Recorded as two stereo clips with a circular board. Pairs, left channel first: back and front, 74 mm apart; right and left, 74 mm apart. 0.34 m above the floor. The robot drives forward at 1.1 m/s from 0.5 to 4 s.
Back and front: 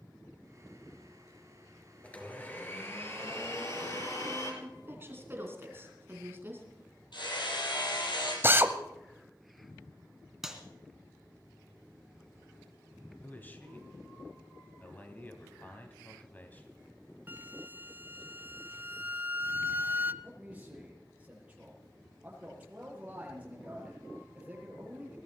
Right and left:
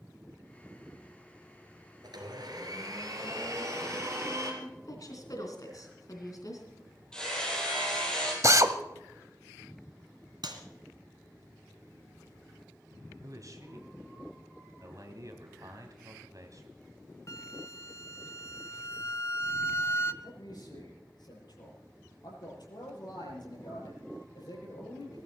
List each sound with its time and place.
2.0 s a blender: 110° left, 3 m; by 4.5 s 135° left, 4 m
4.6 s a woman speaking: 60° right, 3 m
7.1 s hammering: 170° right, 5.5 m
8.4 s a drill: 55° left, 0.8 m
10.4 s a clap: 85° left, 2.5 m
13.2 s a man speaking: 120° left, 3 m
17.3 s a flute: 55° right, 0.7 m
20.2 s a man speaking: 70° right, 7 m